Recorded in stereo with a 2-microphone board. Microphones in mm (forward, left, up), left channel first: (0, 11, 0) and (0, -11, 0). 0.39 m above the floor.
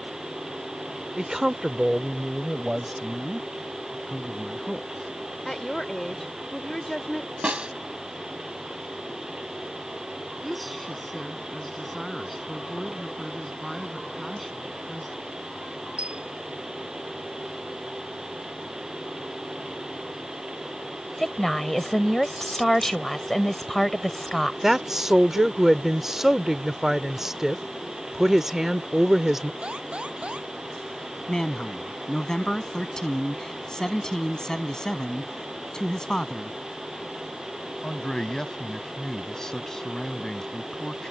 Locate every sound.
1.2 s a man speaking: 25° right (ahead or behind); by 5.1 s 5° right (ahead or behind)
5.5 s a woman speaking: 20° left (ahead or behind)
7.4 s a snare drum: 45° right (ahead or behind)
10.4 s a woman speaking: 5° left (ahead or behind)
16.0 s a clink: 50° right (ahead or behind)
21.2 s a woman speaking: 10° left (ahead or behind)
24.6 s a woman speaking: 20° right (ahead or behind)
29.6 s an alarm: 65° right (ahead or behind)
31.3 s a man speaking: 25° left (ahead or behind)
37.8 s a man speaking: 20° left (ahead or behind)